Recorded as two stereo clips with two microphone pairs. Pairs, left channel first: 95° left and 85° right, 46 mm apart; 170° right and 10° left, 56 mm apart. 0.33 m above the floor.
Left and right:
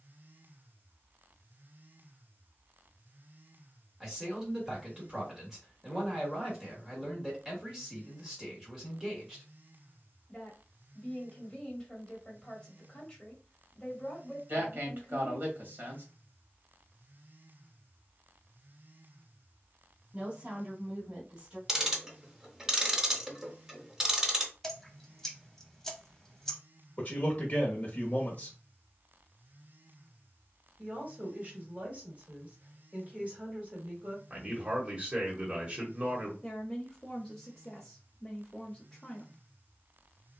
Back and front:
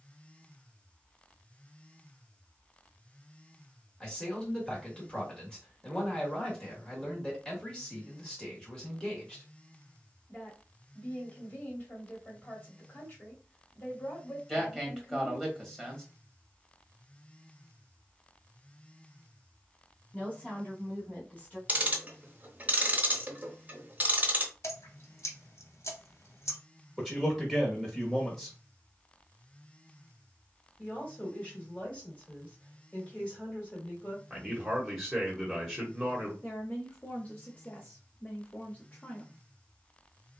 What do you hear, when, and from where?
4.0 s a man speaking: 130° right, 1.4 m
10.3 s a woman speaking: 155° left, 1.3 m
14.5 s a man speaking: 90° right, 1.5 m
20.1 s a woman speaking: 140° right, 1.6 m
21.7 s ticking: 20° right, 0.7 m
24.6 s dripping: 175° left, 0.6 m
27.0 s a man speaking: 105° left, 1.0 m
30.8 s a woman speaking: 120° right, 1.8 m
34.3 s a man speaking: 80° right, 0.9 m
36.4 s a woman speaking: 160° left, 0.9 m